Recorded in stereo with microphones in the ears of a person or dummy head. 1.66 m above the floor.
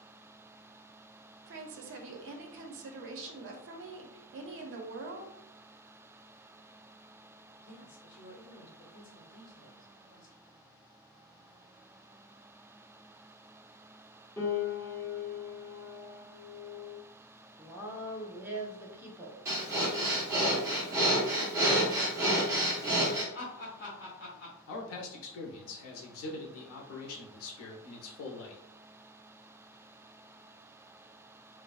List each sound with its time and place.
1.5 s a woman speaking: 60° right (ahead or behind), 0.5 m
7.6 s a woman speaking: 50° left (ahead or behind), 1.1 m
14.4 s a piano: 15° left (ahead or behind), 1.1 m
17.6 s a woman speaking: 15° right (ahead or behind), 0.6 m
19.4 s breathing: 15° right (ahead or behind), 0.7 m
23.3 s laughter: 65° left (ahead or behind), 1.4 m
24.7 s a man speaking: 85° left, 0.7 m